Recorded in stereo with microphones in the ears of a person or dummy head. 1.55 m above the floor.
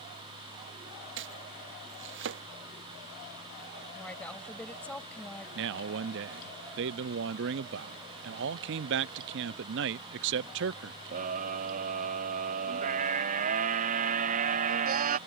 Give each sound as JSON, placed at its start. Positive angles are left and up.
{"t": 1.2, "sound": "chopping", "side_deg": -65}
{"t": 4.0, "sound": "a woman speaking", "side_deg": 10}
{"t": 5.5, "sound": "a man speaking", "side_deg": -65}
{"t": 11.1, "sound": "a scream", "side_deg": -45}